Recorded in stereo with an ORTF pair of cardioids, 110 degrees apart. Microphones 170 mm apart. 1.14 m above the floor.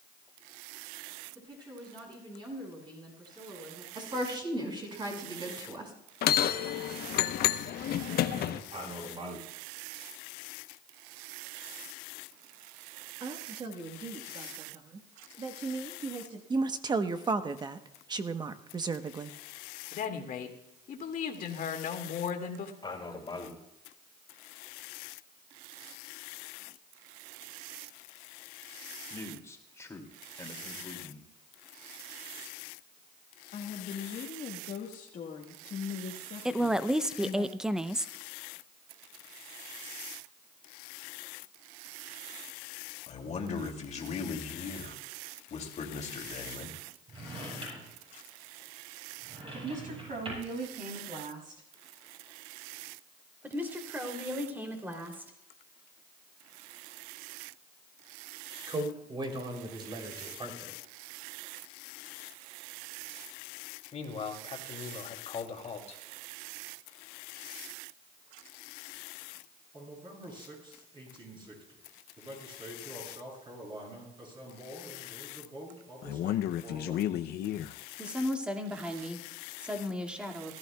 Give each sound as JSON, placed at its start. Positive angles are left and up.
{"t": 1.4, "sound": "a woman speaking", "azimuth_deg": -25, "distance_m": 9.0}
{"t": 4.0, "sound": "a woman speaking", "azimuth_deg": -30, "distance_m": 5.0}
{"t": 6.2, "sound": "a bell", "azimuth_deg": 65, "distance_m": 1.0}
{"t": 8.7, "sound": "a man speaking", "azimuth_deg": -35, "distance_m": 8.0}
{"t": 13.2, "sound": "a woman speaking", "azimuth_deg": -35, "distance_m": 1.5}
{"t": 16.5, "sound": "a woman speaking", "azimuth_deg": -25, "distance_m": 1.0}
{"t": 19.9, "sound": "a woman speaking", "azimuth_deg": 55, "distance_m": 2.0}
{"t": 22.8, "sound": "a man speaking", "azimuth_deg": 25, "distance_m": 3.0}
{"t": 29.1, "sound": "a man speaking", "azimuth_deg": 15, "distance_m": 2.5}
{"t": 33.5, "sound": "a woman speaking", "azimuth_deg": 45, "distance_m": 1.5}
{"t": 36.5, "sound": "a woman speaking", "azimuth_deg": -5, "distance_m": 0.6}
{"t": 43.1, "sound": "a man speaking", "azimuth_deg": 45, "distance_m": 2.5}
{"t": 47.1, "sound": "a drawer", "azimuth_deg": -35, "distance_m": 9.0}
{"t": 49.5, "sound": "a woman speaking", "azimuth_deg": -50, "distance_m": 7.0}
{"t": 53.4, "sound": "a woman speaking", "azimuth_deg": -10, "distance_m": 3.0}
{"t": 58.7, "sound": "a man speaking", "azimuth_deg": -30, "distance_m": 3.5}
{"t": 63.9, "sound": "a man speaking", "azimuth_deg": 40, "distance_m": 3.0}
{"t": 69.7, "sound": "a man speaking", "azimuth_deg": -30, "distance_m": 7.5}
{"t": 76.0, "sound": "a man speaking", "azimuth_deg": 70, "distance_m": 0.6}
{"t": 78.0, "sound": "a woman speaking", "azimuth_deg": -5, "distance_m": 2.0}